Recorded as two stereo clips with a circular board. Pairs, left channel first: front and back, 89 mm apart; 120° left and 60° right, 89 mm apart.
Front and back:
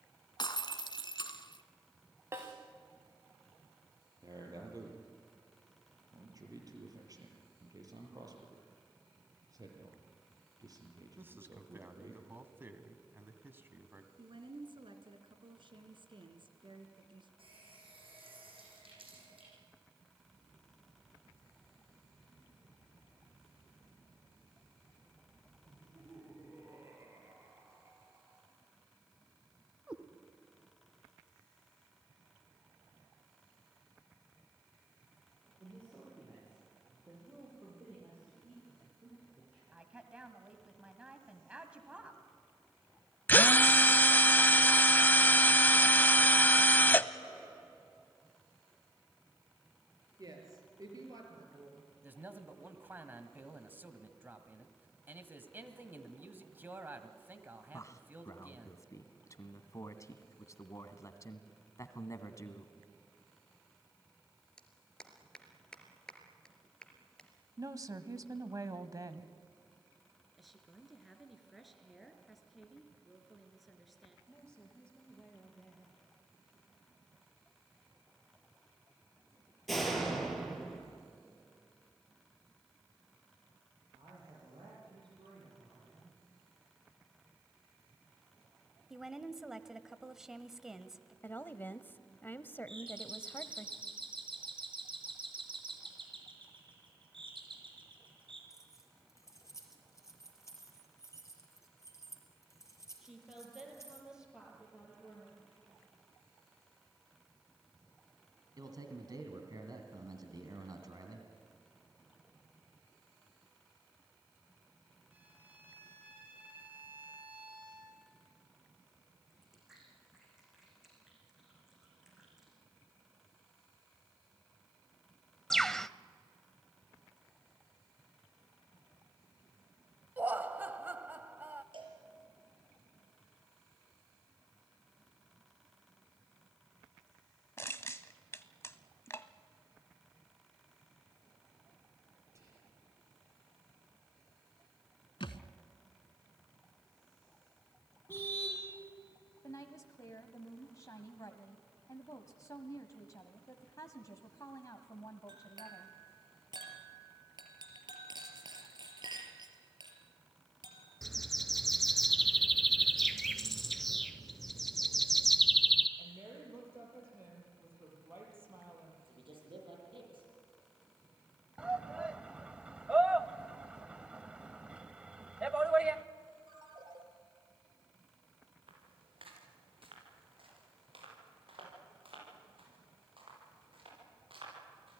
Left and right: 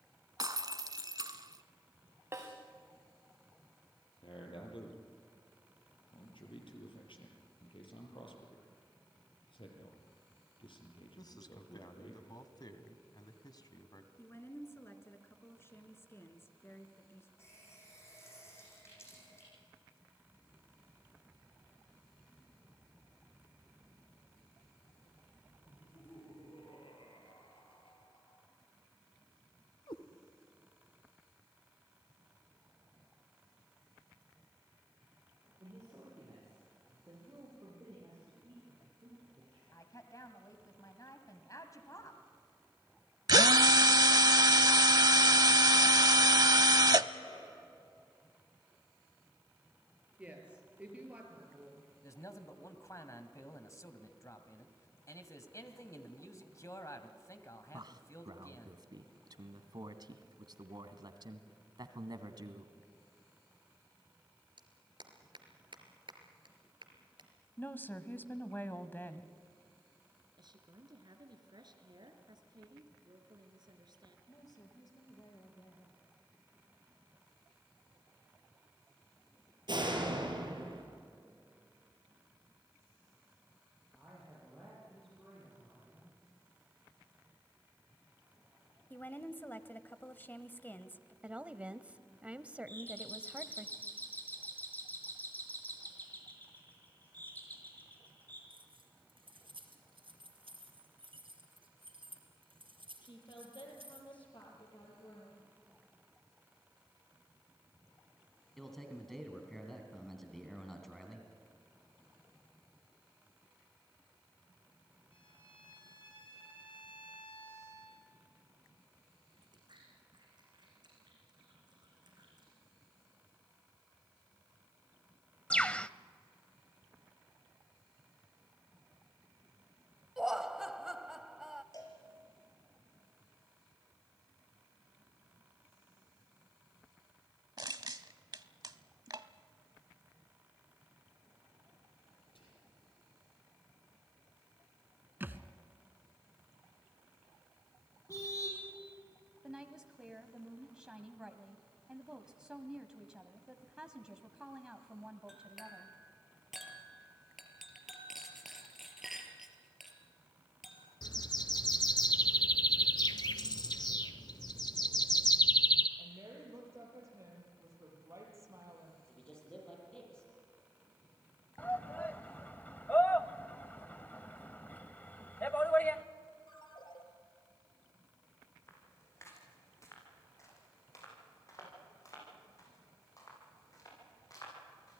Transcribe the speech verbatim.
There, that'll do it. I want you to be too affectionate, in case I'm cross with you. Said no. Disengage. This is confounding the ball theory and the history of our... He went in and selected a couple of shiny skins, very thick. I cut down the leaf with my knife and out you pop. Yes, they do like my boy. There's nothing but one quinine pill and a sodamid drop in it. And if there's anything in the music cure, I don't think I'll have ah, it filled again. Bixby, between the four teeth which the war had left him, that will never do. No, sir. He's been away all day. Is she going to have any fresh hair? Asked Peggy, willfully misunderstanding. No, sir. He's been away all day. I have left his ring on him. He went in and selected a couple of chamois skins. At all events, I am certain that it was hard for him. He fell dead upon the spot without a word. It will take him a day to repair that, commented the aeronaut dryly. The night was clear, the moon shining brightly, and the boats so near to each other that the passengers were calling out from one boat to the other. And Mary looked up at him with her bright smile and we just live like this. Oh! Hey, body, what again?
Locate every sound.
0.4 s breaking glass: 25° right, 1.3 m
2.3 s a snare drum: 120° right, 4 m
4.2 s a man speaking: 135° left, 5.5 m
11.2 s a man speaking: 125° left, 1.7 m
14.2 s a woman speaking: straight behind, 2.5 m
17.4 s a running tap: straight behind, 8.5 m
20.1 s a crack: 175° right, 9.5 m
25.7 s laughter: 120° left, 6.5 m
29.9 s a cat meowing: 100° left, 2.5 m
35.6 s a man speaking: 120° right, 8.5 m
39.7 s a woman speaking: 110° left, 1.9 m
43.3 s a drill: 60° right, 0.5 m
50.2 s a woman speaking: 135° right, 6 m
52.0 s a man speaking: 130° left, 1.8 m
57.7 s a man speaking: 45° right, 1.8 m
64.6 s a clap: 80° right, 3 m
67.6 s a woman speaking: 175° left, 1.4 m
70.4 s a woman speaking: 90° right, 3.5 m
74.3 s a woman speaking: 80° left, 6.5 m
79.7 s a door slam: 90° right, 5 m
83.9 s a man speaking: 155° right, 9 m
88.9 s a woman speaking: 100° left, 1.0 m
91.2 s a woman speaking: 10° right, 0.9 m
92.7 s a doorbell: 170° right, 5.5 m
98.5 s keys jangling: 55° right, 4.5 m
103.0 s a woman speaking: 95° left, 7 m
108.6 s a man speaking: 155° right, 2.5 m
115.1 s a violin: 110° left, 7.5 m
119.3 s chewing: 95° right, 6.5 m
125.5 s a bird: 75° left, 0.5 m
130.2 s laughter: 140° right, 1.0 m
131.7 s a cowbell: 165° left, 5 m
137.6 s crushing: 50° right, 0.9 m
142.3 s whispering: 125° left, 6.5 m
145.2 s a thud: 5° left, 1.1 m
148.1 s a car horn: 65° left, 6.5 m
149.4 s a woman speaking: 20° left, 1.3 m
155.3 s a clink: 145° right, 3.5 m
161.0 s a bird: 85° left, 1.0 m
166.0 s a woman speaking: 115° right, 6.5 m
169.1 s a man speaking: 160° right, 10 m
171.6 s a shout: 125° left, 1.0 m
176.5 s a ringtone: 150° left, 2.5 m
178.7 s footsteps: straight behind, 7 m; by 185.0 s 170° left, 12.5 m